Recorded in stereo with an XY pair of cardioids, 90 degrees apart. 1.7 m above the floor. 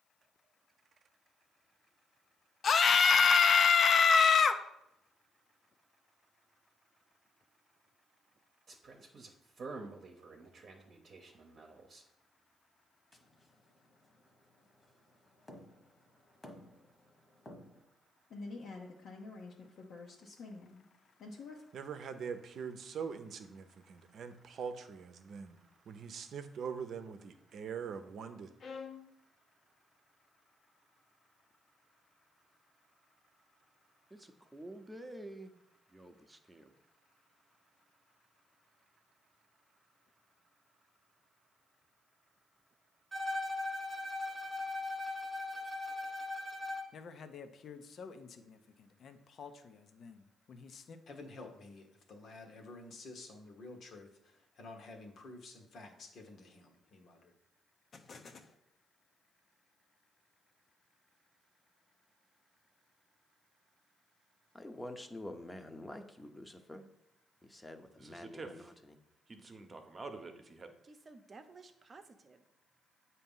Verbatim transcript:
This prince was a firm believer in the transmutation of metals. And then he added a cunning arrangement for birds to swing in. And two or th- Never had they appeared so insignificant and paltry as then, when he sniffed over them with the air of one to... It's a cold day, yelled the scamp. Never had they appeared so insignificant and paltry as then, when he snipped... Heaven help me if the lad ever insists on the real truth and on having proofs and facts given to him, he muttered. I once knew a man like you, Lucifer, he said with a maddening monotony. He'd soon talk him out of it if he had... He's so devilish positive.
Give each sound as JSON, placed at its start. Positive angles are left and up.
{"t": 2.6, "sound": "a scream", "azimuth_deg": 50, "distance_m": 0.5}
{"t": 8.7, "sound": "a man speaking", "azimuth_deg": -55, "distance_m": 0.8}
{"t": 13.1, "sound": "tapping", "azimuth_deg": 30, "distance_m": 1.1}
{"t": 18.3, "sound": "a woman speaking", "azimuth_deg": 65, "distance_m": 0.8}
{"t": 21.7, "sound": "a man speaking", "azimuth_deg": -65, "distance_m": 0.7}
{"t": 28.6, "sound": "a violin", "azimuth_deg": 50, "distance_m": 0.6}
{"t": 34.1, "sound": "a man speaking", "azimuth_deg": -15, "distance_m": 0.7}
{"t": 43.1, "sound": "a violin", "azimuth_deg": -20, "distance_m": 1.2}
{"t": 46.9, "sound": "a man speaking", "azimuth_deg": 60, "distance_m": 0.6}
{"t": 51.1, "sound": "a man speaking", "azimuth_deg": 65, "distance_m": 1.2}
{"t": 57.9, "sound": "an explosion", "azimuth_deg": 45, "distance_m": 0.6}
{"t": 64.5, "sound": "a man speaking", "azimuth_deg": 10, "distance_m": 0.7}
{"t": 68.0, "sound": "a man speaking", "azimuth_deg": -30, "distance_m": 0.9}
{"t": 70.8, "sound": "a woman speaking", "azimuth_deg": -40, "distance_m": 0.7}